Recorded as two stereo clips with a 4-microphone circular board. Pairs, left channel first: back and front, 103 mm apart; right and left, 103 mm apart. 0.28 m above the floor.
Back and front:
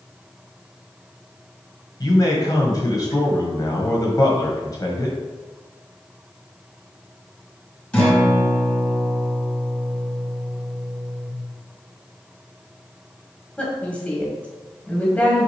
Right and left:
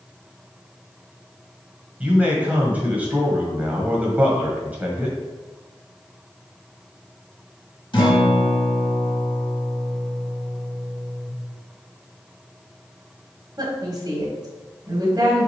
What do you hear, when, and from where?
2.0 s a man speaking: 155° left, 1.4 m
7.9 s a guitar: 105° right, 1.4 m
13.6 s a woman speaking: 110° left, 1.3 m